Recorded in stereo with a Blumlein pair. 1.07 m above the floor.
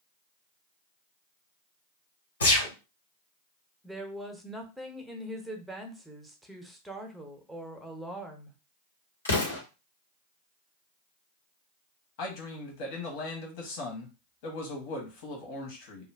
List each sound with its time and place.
2.4 s a gunshot: 65° left, 1.6 m
3.8 s a woman speaking: straight ahead, 0.8 m
9.2 s an explosion: 70° left, 1.2 m
12.2 s a man speaking: 50° left, 1.3 m